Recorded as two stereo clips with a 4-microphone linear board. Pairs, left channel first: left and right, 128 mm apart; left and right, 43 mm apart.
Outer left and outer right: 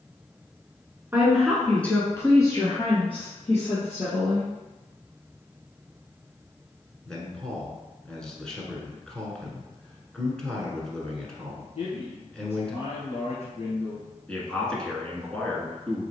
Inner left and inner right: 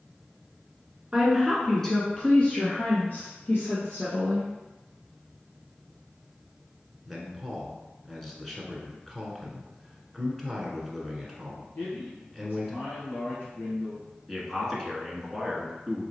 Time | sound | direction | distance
1.1 | a woman speaking | 15° right (ahead or behind) | 1.4 m
7.0 | a man speaking | 5° left (ahead or behind) | 1.1 m
11.8 | a man speaking | 55° left (ahead or behind) | 1.8 m
14.3 | a man speaking | 5° left (ahead or behind) | 1.2 m